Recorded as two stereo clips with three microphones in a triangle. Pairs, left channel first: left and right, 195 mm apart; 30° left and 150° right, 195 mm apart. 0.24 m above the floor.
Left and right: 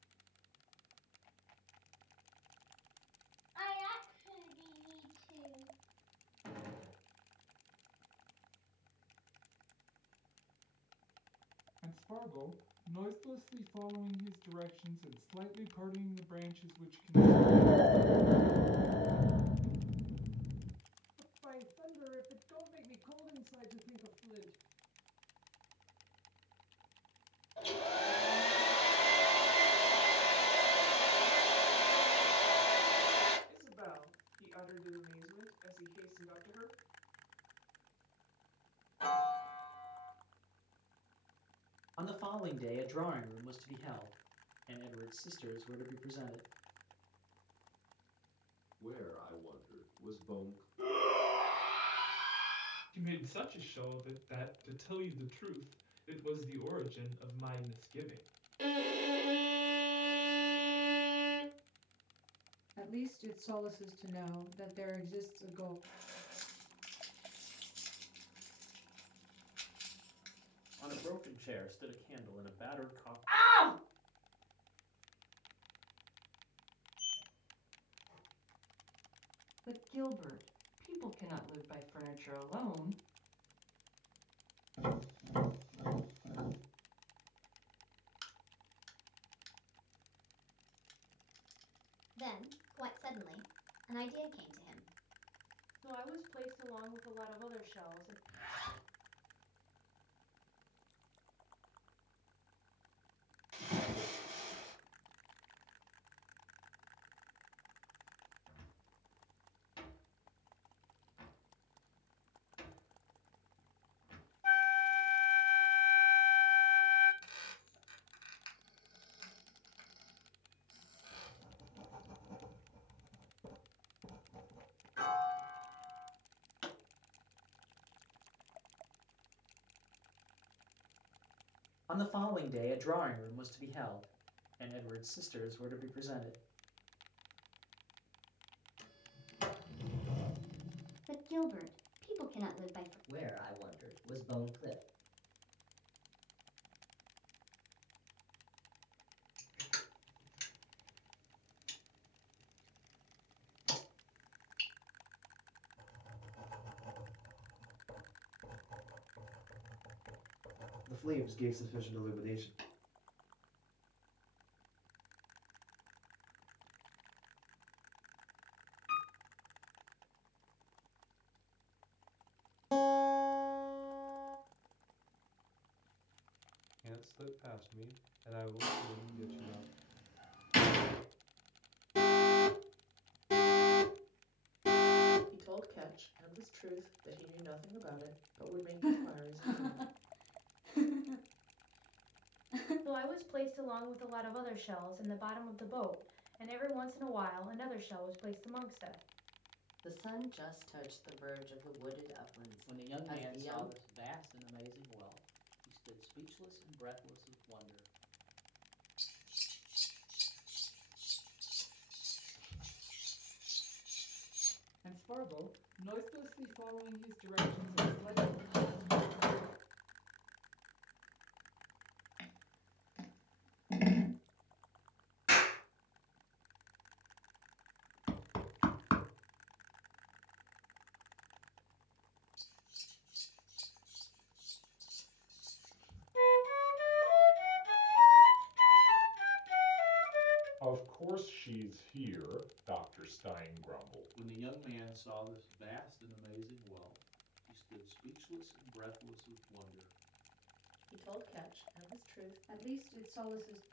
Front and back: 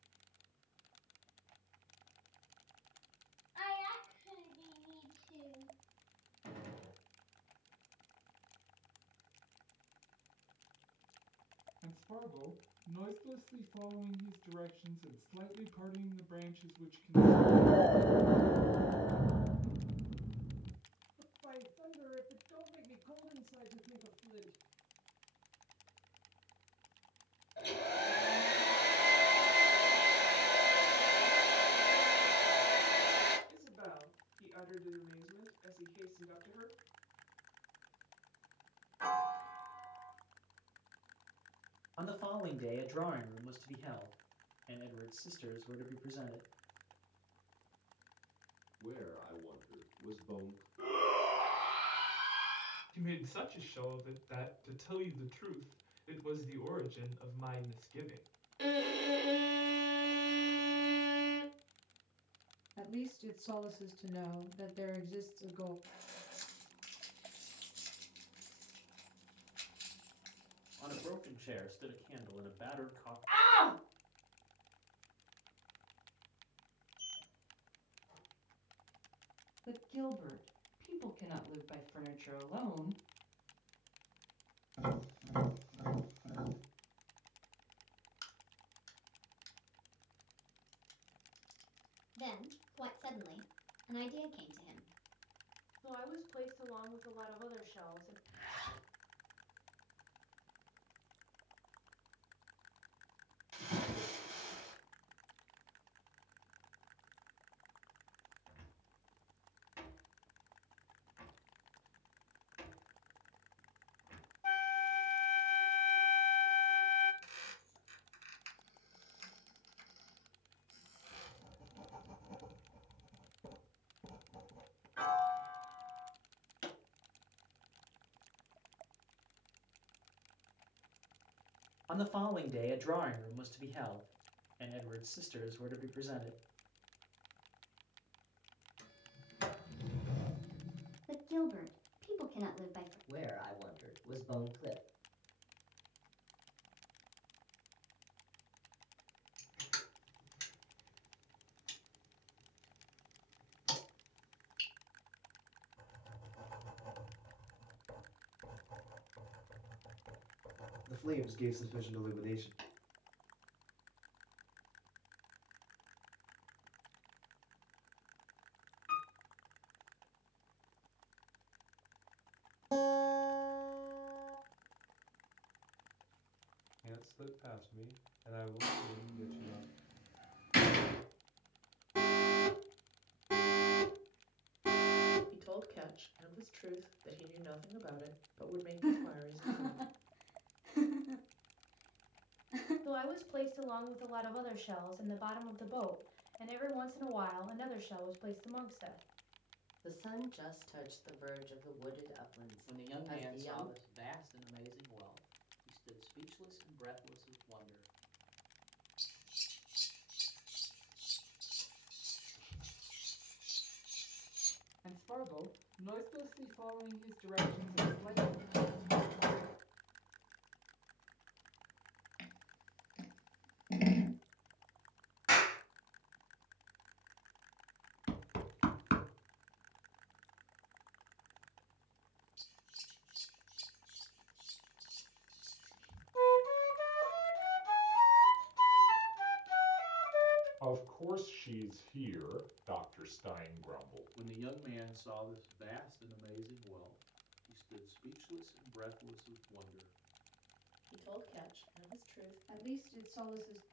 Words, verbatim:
I actually need to. And Spargo, noiselessly following his directions and slightly parting the branches which By thunder, if it don't make me cold inside to think of Flint. Isabel, he uttered in amazement as he hastened up to her. On the following day, a drawing room was to be held, and Edward's sisters were to be presented. Where, I wondered, was Bone? He made such a show of it that, to tell you the truth, it was the origin of my misgiving. At least it solaces to know that there exists a goal. On a broken chair stood a candle in a battered coffee. Ow! But Gilbert, people cannot live by furniture alone. Then, quite suddenly, an idea came to him. So I was placed along with a lot of other shelves and... On the following day, a drawing room was to be held, and Edward's sisters were to be presented. But Gilbert, people cannot live by... Where, I wondered, was Bone Cliff? The flames gave sufficient illumination. Can't slip past me, and I will soon get you up. He told Ketch, and with truth, that he knew nothing about it, but would make inquiries and find it. So I was placed along with a lot of other shells in the bottom of the boat, and every once in a while another shell was placed amongst us. The sun just touched the verge of the wooded uplands. When the young man the young... saw this vast and amazing wealth, he stood speechless and breathless with wonder. And Spargo, noiselessly following his directions and slightly parting Of course she's here, Doctor Stein grumbled. When the young man saw this vast and amazing wealth, he stood speechless and breathless with wonder. He told Ketch, and with truth, at least it solaces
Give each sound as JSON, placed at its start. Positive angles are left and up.
{"t": 3.5, "sound": "a child speaking", "azimuth_deg": 45, "distance_m": 1.3}
{"t": 6.4, "sound": "a gunshot", "azimuth_deg": 180, "distance_m": 1.9}
{"t": 11.8, "sound": "a man speaking", "azimuth_deg": -175, "distance_m": 1.4}
{"t": 17.1, "sound": "an explosion", "azimuth_deg": 110, "distance_m": 0.7}
{"t": 21.2, "sound": "a woman speaking", "azimuth_deg": -175, "distance_m": 1.9}
{"t": 27.6, "sound": "a hair dryer", "azimuth_deg": 40, "distance_m": 0.7}
{"t": 33.5, "sound": "a woman speaking", "azimuth_deg": 165, "distance_m": 2.0}
{"t": 39.0, "sound": "a piano", "azimuth_deg": 140, "distance_m": 0.6}
{"t": 42.0, "sound": "a man speaking", "azimuth_deg": 85, "distance_m": 1.6}
{"t": 48.8, "sound": "a man speaking", "azimuth_deg": 155, "distance_m": 1.6}
{"t": 50.8, "sound": "a shout", "azimuth_deg": 130, "distance_m": 2.5}
{"t": 52.9, "sound": "a woman speaking", "azimuth_deg": 100, "distance_m": 2.5}
{"t": 58.6, "sound": "a violin", "azimuth_deg": -135, "distance_m": 0.6}
{"t": 62.8, "sound": "a woman speaking", "azimuth_deg": 80, "distance_m": 1.6}
{"t": 65.8, "sound": "keys jangling", "azimuth_deg": 175, "distance_m": 2.0}
{"t": 70.8, "sound": "a man speaking", "azimuth_deg": 155, "distance_m": 1.1}
{"t": 73.3, "sound": "a shout", "azimuth_deg": 30, "distance_m": 1.2}
{"t": 77.0, "sound": "a sliding door", "azimuth_deg": 115, "distance_m": 2.5}
{"t": 79.7, "sound": "a woman speaking", "azimuth_deg": 40, "distance_m": 1.0}
{"t": 84.8, "sound": "tapping", "azimuth_deg": 140, "distance_m": 2.5}
{"t": 88.2, "sound": "a crack", "azimuth_deg": 5, "distance_m": 0.7}
{"t": 92.2, "sound": "a woman speaking", "azimuth_deg": 40, "distance_m": 1.0}
{"t": 95.8, "sound": "a woman speaking", "azimuth_deg": 95, "distance_m": 2.0}
{"t": 98.3, "sound": "a zipper", "azimuth_deg": 165, "distance_m": 2.0}
{"t": 103.5, "sound": "a splash", "azimuth_deg": -120, "distance_m": 1.1}
{"t": 108.5, "sound": "a cupboard door", "azimuth_deg": 140, "distance_m": 1.0}
{"t": 114.4, "sound": "a flute", "azimuth_deg": 60, "distance_m": 0.5}
{"t": 117.2, "sound": "a squeak", "azimuth_deg": 155, "distance_m": 0.9}
{"t": 121.1, "sound": "writing", "azimuth_deg": 45, "distance_m": 1.9}
{"t": 125.0, "sound": "a piano", "azimuth_deg": 110, "distance_m": 0.9}
{"t": 126.6, "sound": "a pop", "azimuth_deg": -175, "distance_m": 1.7}
{"t": 131.9, "sound": "a man speaking", "azimuth_deg": 145, "distance_m": 1.1}
{"t": 138.8, "sound": "a sliding door", "azimuth_deg": 45, "distance_m": 0.7}
{"t": 141.1, "sound": "a woman speaking", "azimuth_deg": 155, "distance_m": 1.1}
{"t": 143.1, "sound": "a man speaking", "azimuth_deg": 95, "distance_m": 2.5}
{"t": 149.4, "sound": "crushing", "azimuth_deg": 100, "distance_m": 2.5}
{"t": 155.8, "sound": "writing", "azimuth_deg": 95, "distance_m": 2.5}
{"t": 160.9, "sound": "a man speaking", "azimuth_deg": 120, "distance_m": 2.0}
{"t": 162.6, "sound": "tapping", "azimuth_deg": 110, "distance_m": 3.0}
{"t": 168.9, "sound": "a piano", "azimuth_deg": 110, "distance_m": 2.0}
{"t": 172.7, "sound": "a guitar", "azimuth_deg": 180, "distance_m": 0.8}
{"t": 176.8, "sound": "a man speaking", "azimuth_deg": -10, "distance_m": 1.0}
{"t": 178.6, "sound": "a door slam", "azimuth_deg": 55, "distance_m": 1.7}
{"t": 181.9, "sound": "an alarm", "azimuth_deg": 135, "distance_m": 1.7}
{"t": 185.3, "sound": "a woman speaking", "azimuth_deg": -75, "distance_m": 0.9}
{"t": 188.8, "sound": "laughter", "azimuth_deg": 145, "distance_m": 1.3}
{"t": 192.8, "sound": "a woman speaking", "azimuth_deg": 30, "distance_m": 1.1}
{"t": 199.8, "sound": "a woman speaking", "azimuth_deg": 65, "distance_m": 1.0}
{"t": 202.7, "sound": "a man speaking", "azimuth_deg": 120, "distance_m": 1.5}
{"t": 209.0, "sound": "scissors", "azimuth_deg": -150, "distance_m": 1.5}
{"t": 214.8, "sound": "a man speaking", "azimuth_deg": 110, "distance_m": 1.8}
{"t": 217.4, "sound": "hammering", "azimuth_deg": 45, "distance_m": 1.4}
{"t": 222.2, "sound": "scissors", "azimuth_deg": 15, "distance_m": 0.5}
{"t": 225.3, "sound": "a clap", "azimuth_deg": 100, "distance_m": 2.5}
{"t": 228.1, "sound": "knocking", "azimuth_deg": 35, "distance_m": 1.1}
{"t": 232.4, "sound": "scissors", "azimuth_deg": 165, "distance_m": 1.3}
{"t": 236.2, "sound": "a flute", "azimuth_deg": 95, "distance_m": 0.5}
{"t": 240.6, "sound": "a man speaking", "azimuth_deg": -155, "distance_m": 1.5}
{"t": 244.2, "sound": "a man speaking", "azimuth_deg": 135, "distance_m": 1.8}
{"t": 250.9, "sound": "a woman speaking", "azimuth_deg": -170, "distance_m": 1.1}
{"t": 252.5, "sound": "a woman speaking", "azimuth_deg": -165, "distance_m": 1.5}